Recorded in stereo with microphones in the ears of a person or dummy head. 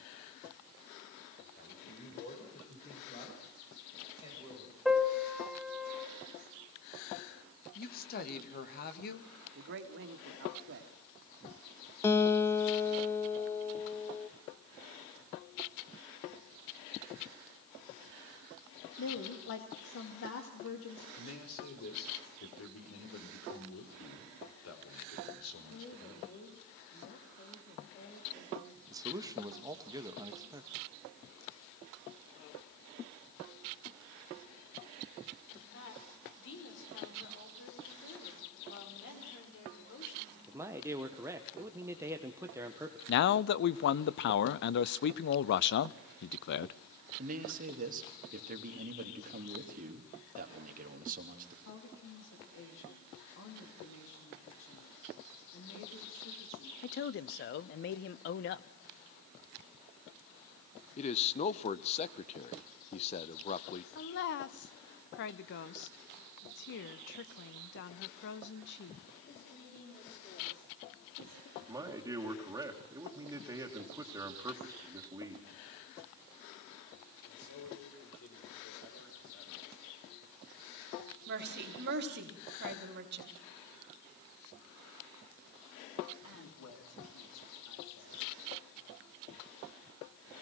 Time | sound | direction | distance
1.6 | a man speaking | 50° left (ahead or behind) | 5.5 m
4.8 | a piano | centre (ahead or behind) | 2.5 m
7.8 | a woman speaking | 50° left (ahead or behind) | 2.5 m
9.6 | a man speaking | 60° right (ahead or behind) | 2 m
12.0 | a guitar | 10° left (ahead or behind) | 1.5 m
19.0 | a woman speaking | 75° left (ahead or behind) | 2 m
21.2 | a man speaking | 80° left | 4.5 m
25.5 | a woman speaking | 45° left (ahead or behind) | 3 m
28.9 | a man speaking | 20° right (ahead or behind) | 1.8 m
35.5 | a woman speaking | 65° left (ahead or behind) | 5 m
40.5 | a man speaking | 15° right (ahead or behind) | 1.1 m
43.1 | a man speaking | 65° left (ahead or behind) | 0.6 m
47.2 | a man speaking | 45° right (ahead or behind) | 3 m
51.6 | a woman speaking | 70° left (ahead or behind) | 3.5 m
56.8 | a man speaking | 50° left (ahead or behind) | 0.5 m
61.0 | a man speaking | 35° left (ahead or behind) | 1.0 m
64.0 | a woman speaking | 60° left (ahead or behind) | 1.1 m
69.3 | a woman speaking | 50° left (ahead or behind) | 4.5 m
71.6 | a man speaking | 10° right (ahead or behind) | 1.7 m
77.2 | a man speaking | 85° left | 6 m
81.3 | a woman speaking | 55° right (ahead or behind) | 3.5 m
86.2 | a man speaking | 85° left | 5 m